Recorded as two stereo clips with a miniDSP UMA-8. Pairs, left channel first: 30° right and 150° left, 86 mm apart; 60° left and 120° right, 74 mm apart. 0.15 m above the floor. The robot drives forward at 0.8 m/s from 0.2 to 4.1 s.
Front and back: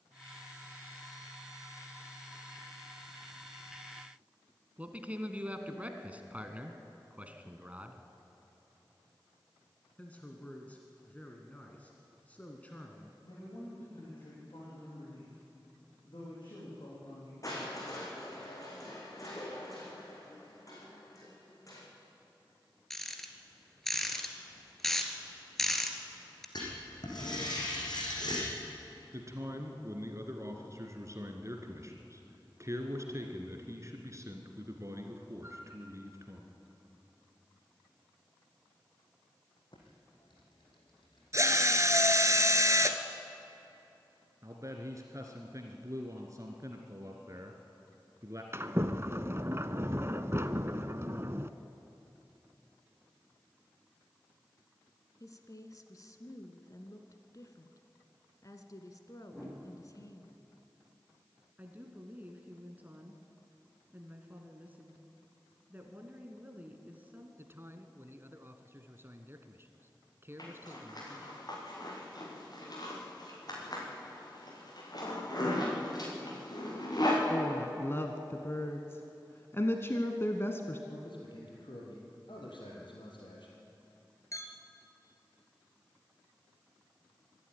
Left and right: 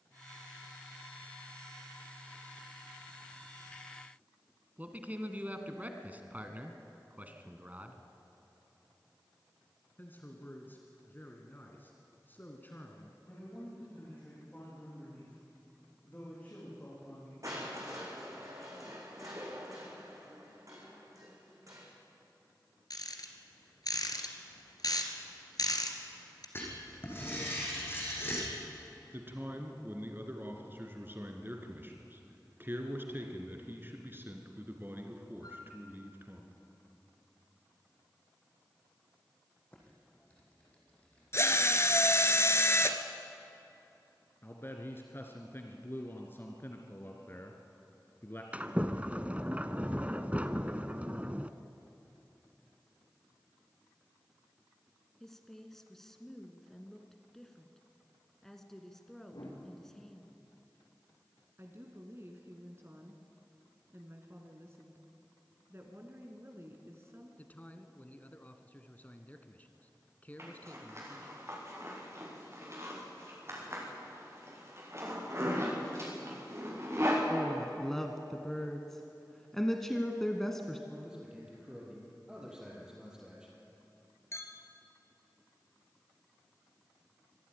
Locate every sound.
4.8 s a man speaking: 160° right, 1.6 m
10.0 s a man speaking: 30° left, 1.8 m
13.2 s a man speaking: 10° right, 8 m
17.4 s crushing: 80° right, 5 m
22.9 s a rattle: 55° left, 1.8 m
26.6 s writing: straight ahead, 5 m
29.1 s a man speaking: 170° right, 2 m
35.4 s a flute: 90° left, 6 m
39.7 s typing on a keyboard: 10° right, 3.5 m
41.3 s a drill: 105° left, 1.1 m
44.4 s a man speaking: 110° left, 1.7 m
48.5 s a sliding door: straight behind, 0.7 m
55.2 s a woman speaking: 25° right, 1.5 m
59.3 s a whoosh: 55° left, 6.5 m
61.6 s a woman speaking: 150° right, 2 m
67.4 s a man speaking: 115° left, 1.3 m
70.4 s a zipper: 70° right, 6 m
77.3 s a woman speaking: 20° right, 1.1 m
80.9 s a man speaking: 40° right, 4 m
84.3 s a clink: 15° left, 1.9 m